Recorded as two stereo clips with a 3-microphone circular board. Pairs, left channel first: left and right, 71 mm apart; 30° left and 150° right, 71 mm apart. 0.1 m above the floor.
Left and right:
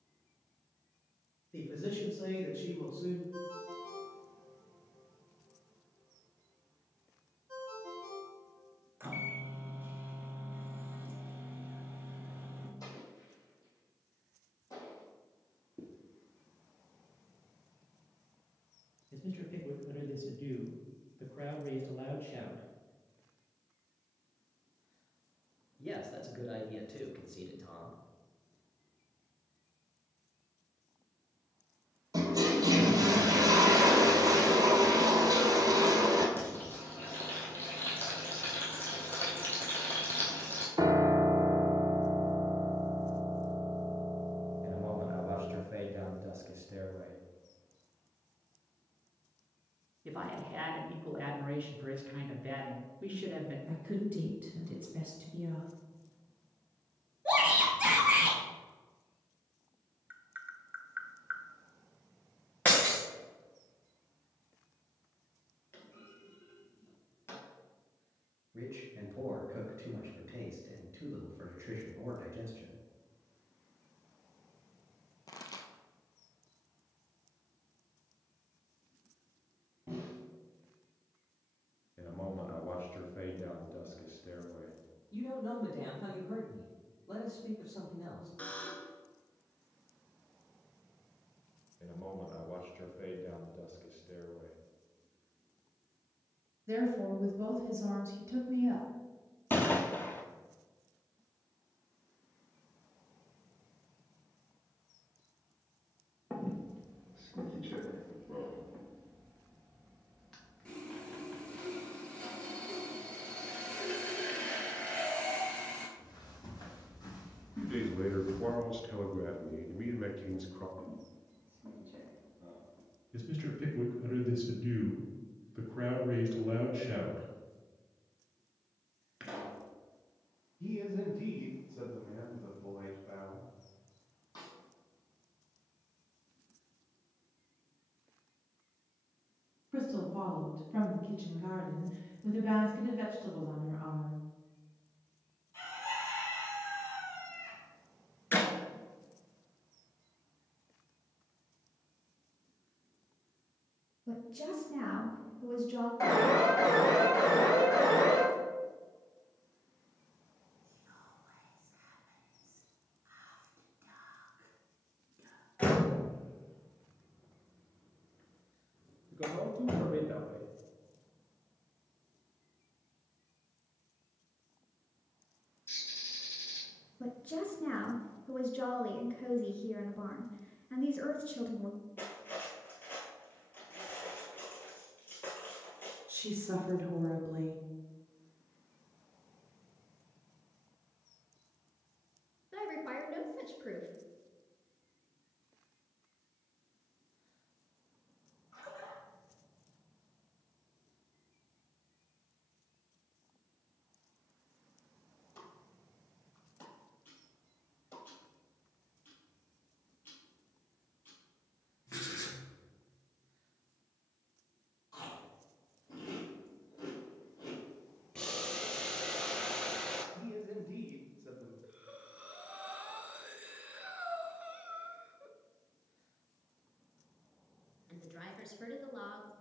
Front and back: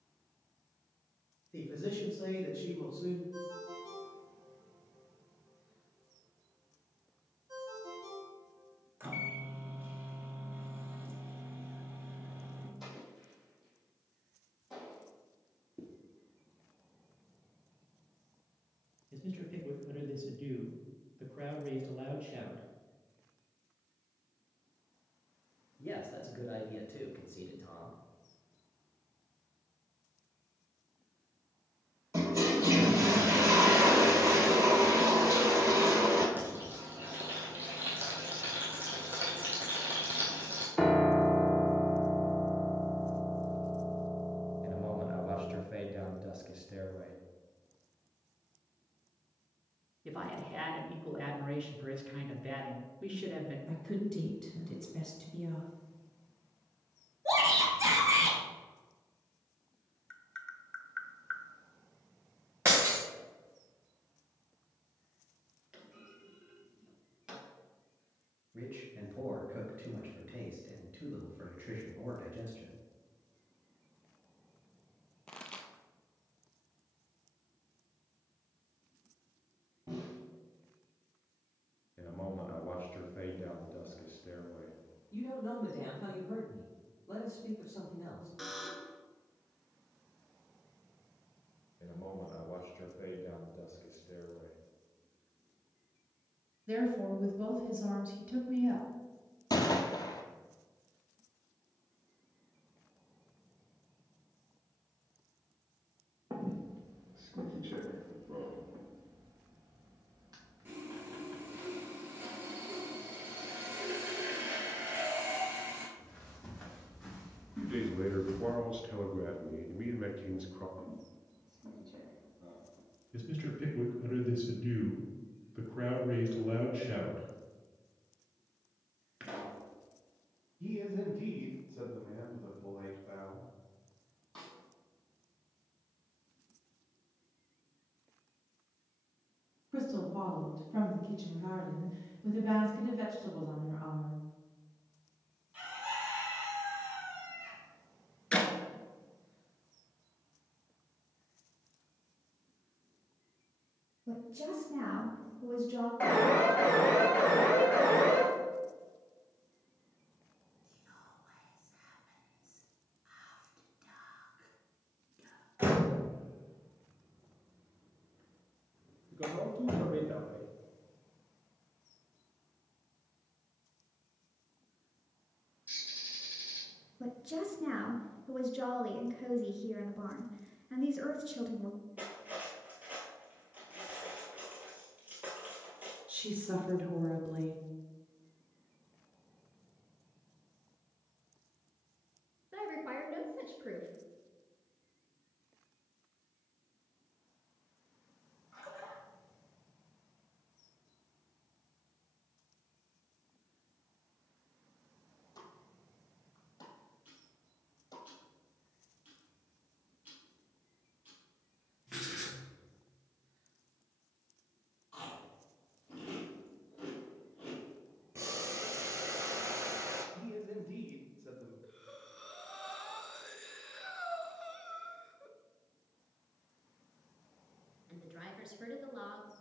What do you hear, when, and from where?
1.5 s a man speaking: 90° left, 2.0 m
3.3 s a ringtone: 150° right, 1.9 m
9.0 s a microwave: 120° right, 1.0 m
12.8 s an explosion: 125° left, 3 m
15.8 s a zipper: 135° right, 1.3 m
19.1 s a man speaking: 140° left, 2 m
25.8 s a man speaking: 20° left, 1.4 m
32.1 s a toilet flushing: 110° right, 1.4 m
36.4 s frying: 150° left, 1.9 m
40.8 s a piano: 65° right, 0.5 m
44.6 s a man speaking: 80° right, 1.4 m
50.0 s a man speaking: 110° right, 1.3 m
53.7 s a woman speaking: 55° right, 1.7 m
57.2 s a shout: 160° right, 1.7 m
60.1 s tapping: 40° right, 0.7 m
62.6 s breaking glass: 155° left, 2.5 m
65.7 s a clunk: 135° left, 1.9 m
68.5 s a man speaking: 105° right, 1.8 m
75.3 s a pop: 105° left, 0.7 m
79.9 s a snare drum: 140° right, 2.5 m
82.0 s a man speaking: 70° left, 1.3 m
85.1 s a man speaking: 85° left, 2.5 m
88.4 s a buzzer: 125° left, 0.6 m
91.8 s a man speaking: 40° left, 1.7 m
96.7 s a woman speaking: 105° right, 1.9 m
99.5 s a gunshot: 30° left, 0.7 m
106.3 s a squeak: 175° left, 2 m
110.7 s sawing: 160° left, 1.6 m
116.0 s footsteps: 105° left, 2.5 m; by 118.6 s 125° left, 4.5 m
117.6 s a man speaking: 170° left, 1.2 m
120.8 s a squeak: 155° right, 2.5 m
123.1 s a man speaking: 150° right, 1.6 m
129.2 s a pop: 140° right, 1.4 m
130.6 s a man speaking: 145° left, 3 m
134.3 s a snare drum: 110° left, 2.5 m
139.7 s a woman speaking: 150° right, 2.5 m
145.5 s a bird: 140° left, 2.5 m
148.3 s a clap: 90° left, 1.0 m
154.1 s a woman speaking: straight behind, 2 m
156.0 s an alarm: 90° left, 1.7 m
160.6 s whispering: 80° right, 1.8 m
165.6 s a door slam: 155° left, 1.4 m
169.1 s a man speaking: 145° right, 1.3 m
175.7 s a bird: 145° left, 2.5 m
177.0 s a woman speaking: 135° left, 1.1 m
182.0 s cutlery clinking: 145° left, 1.6 m
186.1 s a woman speaking: 100° right, 1.2 m
192.5 s a woman speaking: 170° left, 1.3 m
198.5 s a splash: 120° left, 3 m
205.3 s a pop: 35° left, 1.7 m
207.1 s ticking: 150° left, 3 m
211.9 s writing: 120° left, 2 m
214.9 s chewing: 105° left, 2.5 m
218.2 s boiling: 170° left, 0.7 m
220.2 s a man speaking: 130° right, 1.8 m
221.6 s breathing: 50° right, 0.6 m
227.9 s a woman speaking: 160° left, 1.3 m